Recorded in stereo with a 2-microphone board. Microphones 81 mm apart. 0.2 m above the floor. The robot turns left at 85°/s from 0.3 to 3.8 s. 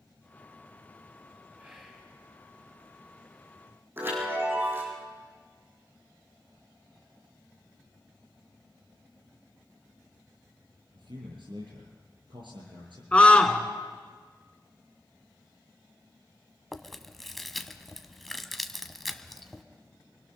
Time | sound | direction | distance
1.6 | whispering | 155° right | 2.5 m
4.0 | a chime | 25° right (ahead or behind) | 5 m
10.9 | a man speaking | 75° right (ahead or behind) | 7.5 m
13.1 | a scream | 15° left (ahead or behind) | 2.5 m
16.7 | chewing | 5° left (ahead or behind) | 1.1 m